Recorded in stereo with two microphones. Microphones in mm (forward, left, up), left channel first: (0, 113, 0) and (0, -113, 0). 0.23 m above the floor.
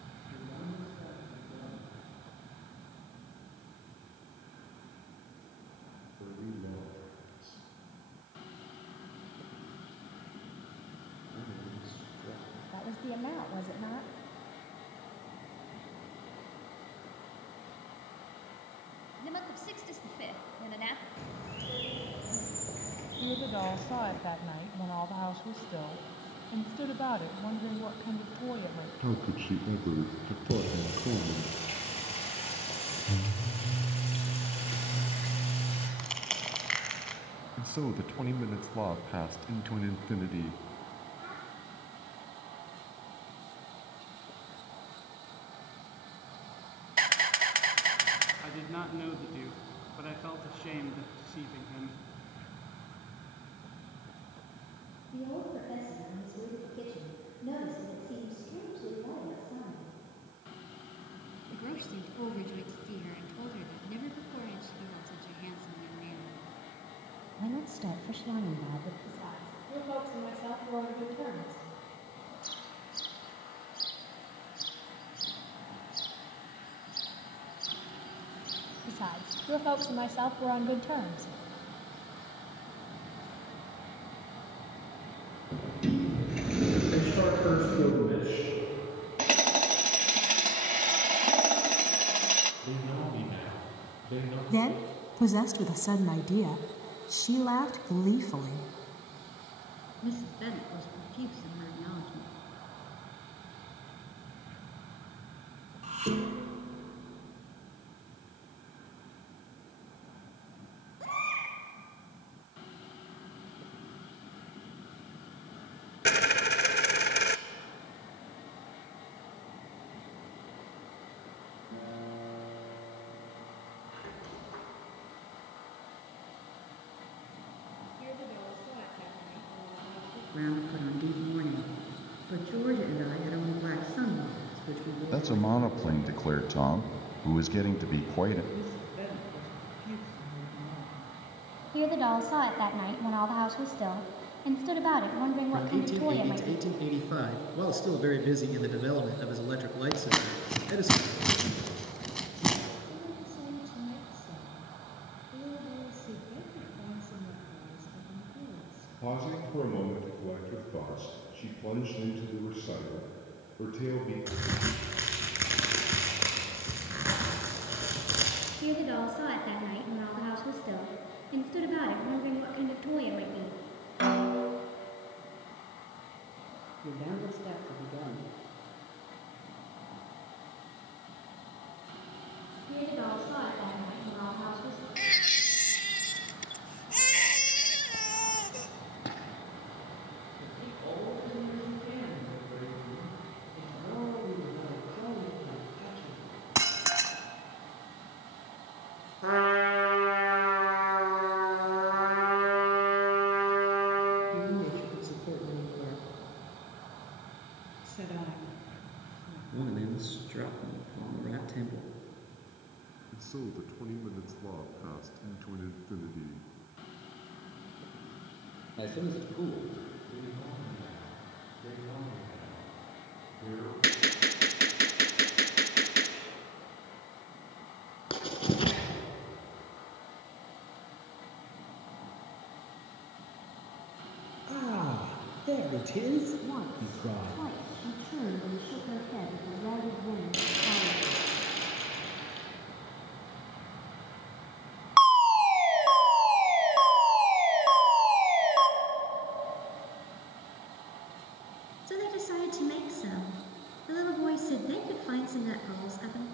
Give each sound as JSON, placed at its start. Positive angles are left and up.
{"t": 0.3, "sound": "a man speaking", "side_deg": -45, "distance_m": 9.5}
{"t": 6.2, "sound": "a man speaking", "side_deg": -75, "distance_m": 5.5}
{"t": 11.3, "sound": "a man speaking", "side_deg": 20, "distance_m": 4.5}
{"t": 12.7, "sound": "a woman speaking", "side_deg": 25, "distance_m": 1.2}
{"t": 19.2, "sound": "a woman speaking", "side_deg": 35, "distance_m": 1.8}
{"t": 21.2, "sound": "a bird", "side_deg": 10, "distance_m": 3.5}
{"t": 23.2, "sound": "a woman speaking", "side_deg": 20, "distance_m": 1.0}
{"t": 29.0, "sound": "a man speaking", "side_deg": -35, "distance_m": 2.5}
{"t": 30.5, "sound": "singing", "side_deg": 25, "distance_m": 4.0}
{"t": 36.0, "sound": "crushing", "side_deg": 5, "distance_m": 2.5}
{"t": 37.6, "sound": "a man speaking", "side_deg": -5, "distance_m": 1.0}
{"t": 41.2, "sound": "a child speaking", "side_deg": -15, "distance_m": 5.0}
{"t": 47.0, "sound": "a camera shutter", "side_deg": -40, "distance_m": 0.8}
{"t": 48.4, "sound": "a man speaking", "side_deg": -5, "distance_m": 1.8}
{"t": 55.1, "sound": "a woman speaking", "side_deg": 25, "distance_m": 8.0}
{"t": 61.5, "sound": "a woman speaking", "side_deg": 40, "distance_m": 2.0}
{"t": 67.4, "sound": "a woman speaking", "side_deg": -25, "distance_m": 1.3}
{"t": 69.0, "sound": "a woman speaking", "side_deg": -25, "distance_m": 7.0}
{"t": 72.4, "sound": "a bird", "side_deg": 40, "distance_m": 1.4}
{"t": 78.9, "sound": "a woman speaking", "side_deg": -20, "distance_m": 1.2}
{"t": 85.5, "sound": "a sliding door", "side_deg": -5, "distance_m": 3.0}
{"t": 86.9, "sound": "a man speaking", "side_deg": 65, "distance_m": 6.0}
{"t": 89.2, "sound": "hammering", "side_deg": -35, "distance_m": 0.9}
{"t": 92.6, "sound": "a man speaking", "side_deg": -80, "distance_m": 6.0}
{"t": 94.5, "sound": "a woman speaking", "side_deg": 15, "distance_m": 1.5}
{"t": 100.0, "sound": "a woman speaking", "side_deg": 65, "distance_m": 3.0}
{"t": 105.8, "sound": "dishes clattering", "side_deg": -30, "distance_m": 1.4}
{"t": 111.0, "sound": "a baby crying", "side_deg": -60, "distance_m": 4.5}
{"t": 116.0, "sound": "a dropped coin", "side_deg": 45, "distance_m": 0.8}
{"t": 121.7, "sound": "a guitar", "side_deg": -80, "distance_m": 6.0}
{"t": 123.9, "sound": "a squeak", "side_deg": 80, "distance_m": 6.0}
{"t": 128.0, "sound": "a woman speaking", "side_deg": 35, "distance_m": 5.0}
{"t": 130.3, "sound": "a woman speaking", "side_deg": -65, "distance_m": 4.0}
{"t": 135.1, "sound": "a man speaking", "side_deg": 15, "distance_m": 1.0}
{"t": 138.5, "sound": "a woman speaking", "side_deg": -30, "distance_m": 4.5}
{"t": 141.7, "sound": "a woman speaking", "side_deg": -20, "distance_m": 1.9}
{"t": 145.5, "sound": "a man speaking", "side_deg": -65, "distance_m": 3.0}
{"t": 149.9, "sound": "scissors", "side_deg": 5, "distance_m": 2.0}
{"t": 152.8, "sound": "a woman speaking", "side_deg": -25, "distance_m": 3.5}
{"t": 159.0, "sound": "a man speaking", "side_deg": 30, "distance_m": 4.5}
{"t": 164.3, "sound": "a crack", "side_deg": -10, "distance_m": 3.5}
{"t": 168.6, "sound": "a woman speaking", "side_deg": -70, "distance_m": 4.0}
{"t": 174.0, "sound": "a snare drum", "side_deg": -55, "distance_m": 5.5}
{"t": 176.8, "sound": "a man speaking", "side_deg": -30, "distance_m": 5.5}
{"t": 182.7, "sound": "a woman speaking", "side_deg": -80, "distance_m": 7.0}
{"t": 185.0, "sound": "a baby crying", "side_deg": 35, "distance_m": 0.6}
{"t": 189.1, "sound": "a splash", "side_deg": 50, "distance_m": 3.5}
{"t": 190.4, "sound": "a woman speaking", "side_deg": -75, "distance_m": 9.0}
{"t": 196.6, "sound": "dishes clattering", "side_deg": -15, "distance_m": 1.0}
{"t": 199.2, "sound": "a trumpet", "side_deg": -75, "distance_m": 4.5}
{"t": 204.3, "sound": "a woman speaking", "side_deg": 60, "distance_m": 4.5}
{"t": 207.8, "sound": "a woman speaking", "side_deg": -40, "distance_m": 4.5}
{"t": 209.5, "sound": "a man speaking", "side_deg": -55, "distance_m": 4.0}
{"t": 213.1, "sound": "a man speaking", "side_deg": -15, "distance_m": 2.5}
{"t": 218.8, "sound": "a man speaking", "side_deg": 20, "distance_m": 4.5}
{"t": 220.1, "sound": "a man speaking", "side_deg": 10, "distance_m": 10.0}
{"t": 223.8, "sound": "a gunshot", "side_deg": -45, "distance_m": 1.3}
{"t": 228.1, "sound": "writing", "side_deg": 25, "distance_m": 3.0}
{"t": 234.5, "sound": "a man speaking", "side_deg": -25, "distance_m": 3.0}
{"t": 236.4, "sound": "a woman speaking", "side_deg": 10, "distance_m": 2.5}
{"t": 240.3, "sound": "a rattle", "side_deg": -70, "distance_m": 7.5}
{"t": 245.0, "sound": "a fire alarm", "side_deg": -5, "distance_m": 3.0}
{"t": 251.9, "sound": "a woman speaking", "side_deg": 65, "distance_m": 3.5}